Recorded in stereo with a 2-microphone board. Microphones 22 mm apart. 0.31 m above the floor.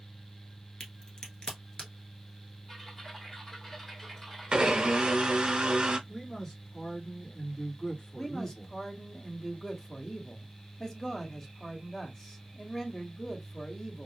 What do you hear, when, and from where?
0.8 s a crack: 35° left (ahead or behind), 1.0 m
2.7 s typing on a keyboard: 20° left (ahead or behind), 2.0 m
4.5 s a blender: 45° right (ahead or behind), 0.7 m
6.1 s a man speaking: 20° left (ahead or behind), 1.8 m
8.2 s a man speaking: 25° left (ahead or behind), 0.9 m